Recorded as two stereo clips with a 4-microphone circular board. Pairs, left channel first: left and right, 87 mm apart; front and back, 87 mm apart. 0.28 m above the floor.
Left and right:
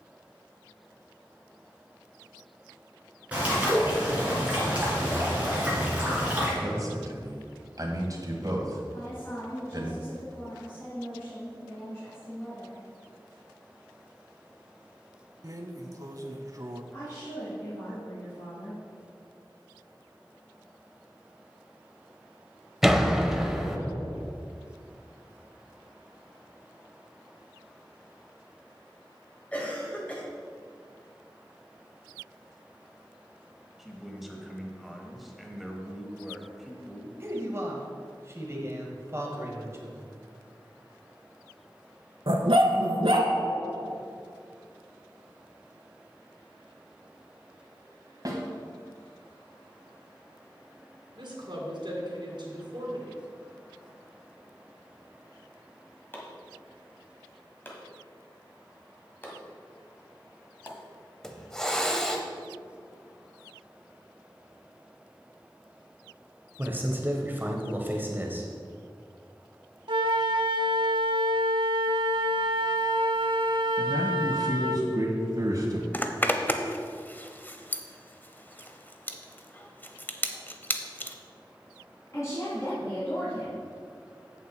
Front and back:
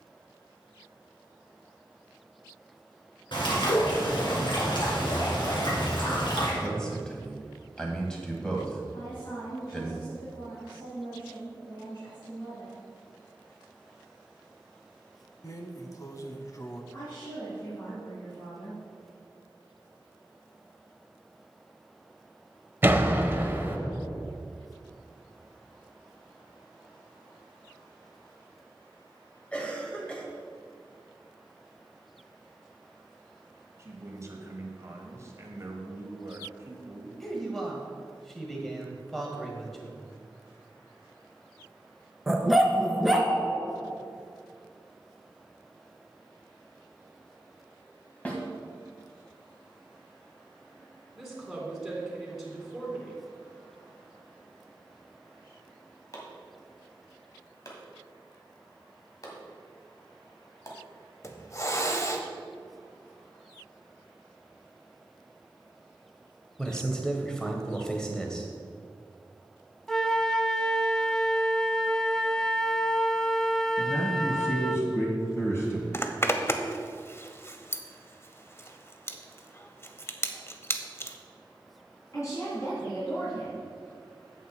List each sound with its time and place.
3.3 s a bird: 15° right, 3 m
6.6 s a man speaking: 80° right, 1.6 m
8.9 s a woman speaking: 30° left, 3 m
15.4 s a drawer: 45° right, 0.6 m
16.9 s a woman speaking: 50° left, 3.5 m
22.8 s a door slam: 170° right, 0.7 m
29.5 s a cough: 50° left, 1.4 m
33.8 s a man speaking: 175° right, 1.2 m
37.2 s a man speaking: 85° right, 1.5 m
42.3 s a dog barking: 90° right, 1.0 m
48.2 s a snare drum: 65° right, 1.7 m
51.2 s a woman speaking: 90° right, 2.5 m
56.1 s chopping: 30° left, 1.7 m
61.2 s a hiss: 10° left, 0.8 m
66.6 s a man speaking: 70° right, 1.0 m
69.9 s a flute: 85° right, 0.6 m
73.8 s a man speaking: 50° right, 2.5 m
75.9 s a zipper: 35° left, 0.6 m
82.1 s a woman speaking: 45° left, 3 m